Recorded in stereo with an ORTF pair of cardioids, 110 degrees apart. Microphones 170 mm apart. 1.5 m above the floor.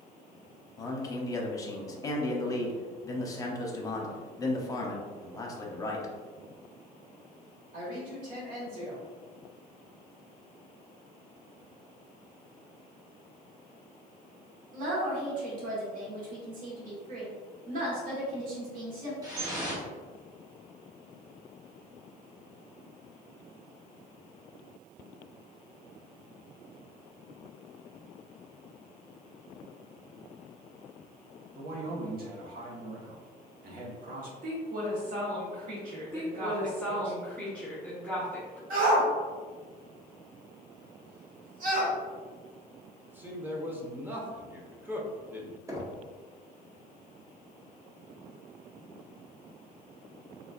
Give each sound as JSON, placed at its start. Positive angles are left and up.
{"t": 0.8, "sound": "a man speaking", "azimuth_deg": 20, "distance_m": 0.8}
{"t": 7.7, "sound": "a woman speaking", "azimuth_deg": -65, "distance_m": 1.7}
{"t": 14.7, "sound": "a woman speaking", "azimuth_deg": -50, "distance_m": 1.4}
{"t": 19.2, "sound": "dripping", "azimuth_deg": -25, "distance_m": 1.3}
{"t": 31.6, "sound": "a man speaking", "azimuth_deg": -60, "distance_m": 1.2}
{"t": 34.4, "sound": "a woman speaking", "azimuth_deg": -55, "distance_m": 1.3}
{"t": 36.1, "sound": "a woman speaking", "azimuth_deg": -5, "distance_m": 1.3}
{"t": 38.7, "sound": "a shout", "azimuth_deg": -55, "distance_m": 1.3}
{"t": 43.1, "sound": "a man speaking", "azimuth_deg": -10, "distance_m": 0.9}
{"t": 45.7, "sound": "knocking", "azimuth_deg": -15, "distance_m": 0.7}